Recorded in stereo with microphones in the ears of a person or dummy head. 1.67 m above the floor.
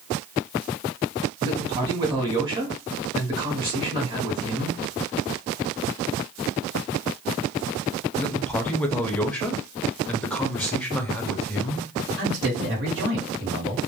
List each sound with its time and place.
1.4 s a man speaking: 30° right (ahead or behind), 1.0 m
8.2 s a man speaking: 5° left (ahead or behind), 0.5 m
12.2 s a man speaking: 80° right, 1.4 m